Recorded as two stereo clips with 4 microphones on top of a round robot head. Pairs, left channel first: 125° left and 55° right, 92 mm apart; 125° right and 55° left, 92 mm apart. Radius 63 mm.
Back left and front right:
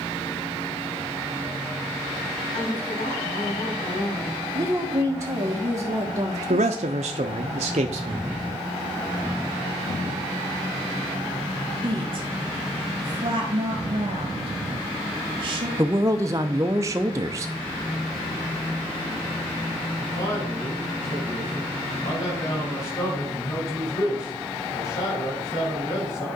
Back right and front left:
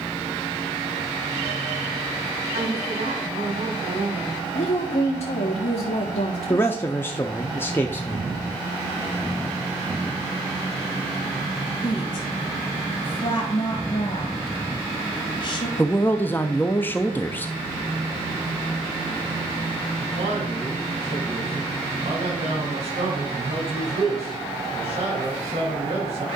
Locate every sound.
2.5 s a woman speaking: 75° left, 5.5 m
4.5 s a woman speaking: 115° right, 1.6 m
6.5 s a man speaking: 60° right, 0.6 m
11.8 s a woman speaking: 85° right, 2.5 m
15.8 s a man speaking: 75° right, 0.5 m
20.0 s a man speaking: 75° left, 7 m